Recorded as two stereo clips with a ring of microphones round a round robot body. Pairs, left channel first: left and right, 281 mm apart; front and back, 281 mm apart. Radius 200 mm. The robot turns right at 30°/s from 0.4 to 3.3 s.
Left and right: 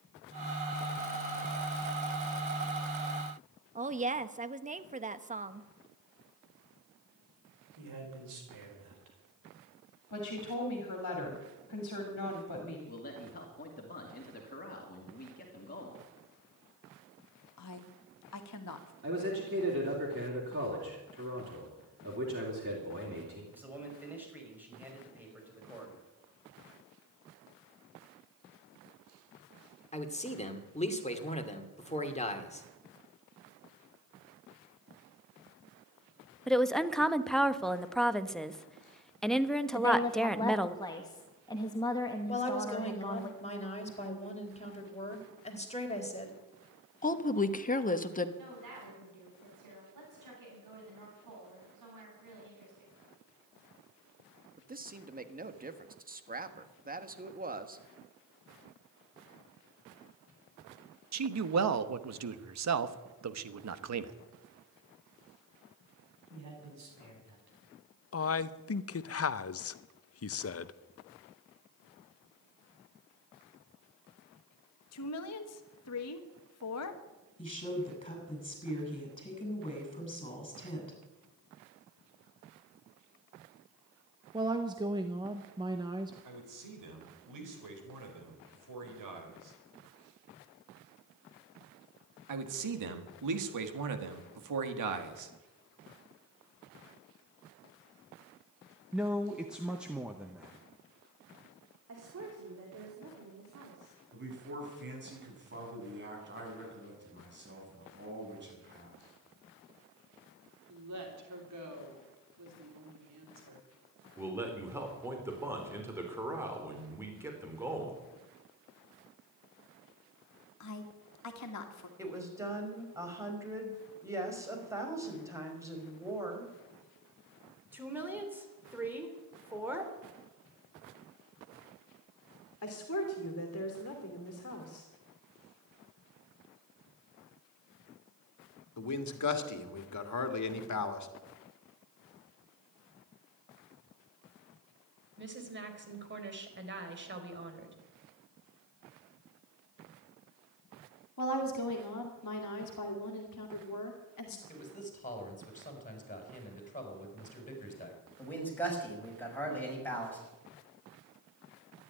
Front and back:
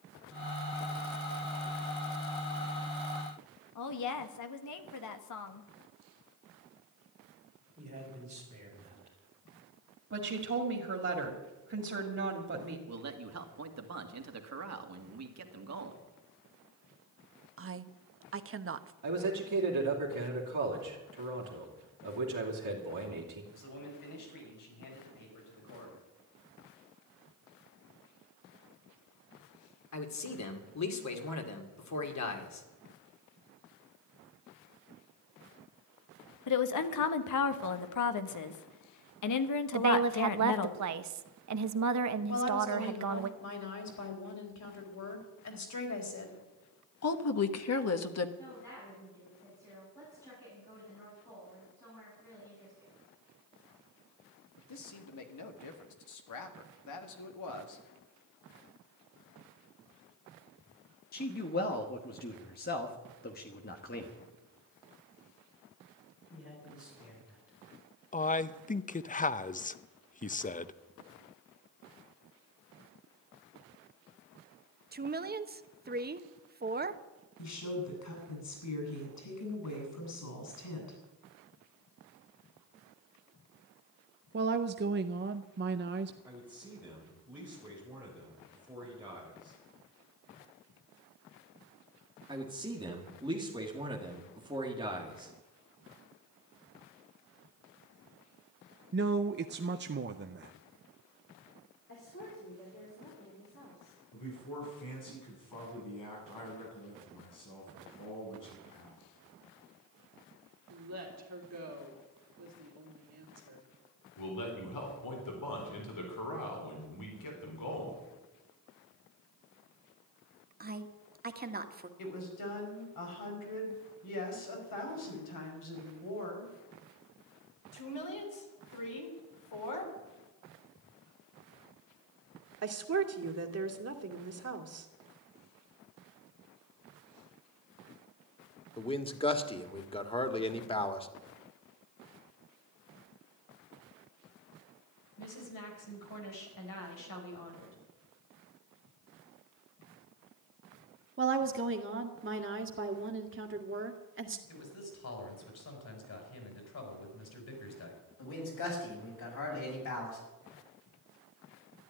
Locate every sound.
3.8 s a woman speaking: 25° right, 1.2 m
7.8 s a man speaking: 110° right, 5 m
10.1 s a woman speaking: 140° left, 2.5 m
12.9 s a man speaking: 155° left, 2 m
17.6 s a woman speaking: 135° left, 1.1 m
19.0 s a man speaking: 150° right, 3 m
23.5 s a man speaking: 5° right, 6 m
29.9 s a man speaking: 25° left, 2.5 m
36.5 s a woman speaking: straight ahead, 1.2 m
39.7 s a woman speaking: 170° left, 1.0 m
42.3 s a woman speaking: 25° left, 4 m
47.0 s a woman speaking: 30° left, 1.4 m
48.4 s a woman speaking: 85° right, 8 m
54.6 s a man speaking: 30° right, 1.7 m
61.1 s a man speaking: 65° right, 1.2 m
66.3 s a man speaking: 70° right, 6.5 m
68.1 s a man speaking: 60° left, 0.9 m
74.9 s a woman speaking: 125° left, 1.2 m
77.4 s a woman speaking: 20° left, 8 m
84.3 s a woman speaking: 160° right, 0.5 m
86.2 s a man speaking: 95° right, 4 m
92.3 s a man speaking: 105° right, 1.8 m
98.9 s a man speaking: 175° right, 0.7 m
101.9 s a woman speaking: 60° right, 3 m
104.1 s a man speaking: 40° right, 8 m
110.7 s a woman speaking: 135° right, 3.5 m
114.2 s a man speaking: 10° right, 4 m
120.6 s a woman speaking: 125° left, 1.8 m
122.0 s a woman speaking: 10° right, 5 m
127.7 s a woman speaking: 5° right, 3.5 m
132.6 s a woman speaking: 145° left, 2.5 m
138.8 s a man speaking: 70° left, 1.9 m
145.2 s a woman speaking: 40° right, 4 m
151.2 s a woman speaking: 135° left, 2.0 m
154.5 s a man speaking: 25° left, 5 m
158.2 s a man speaking: 5° left, 7 m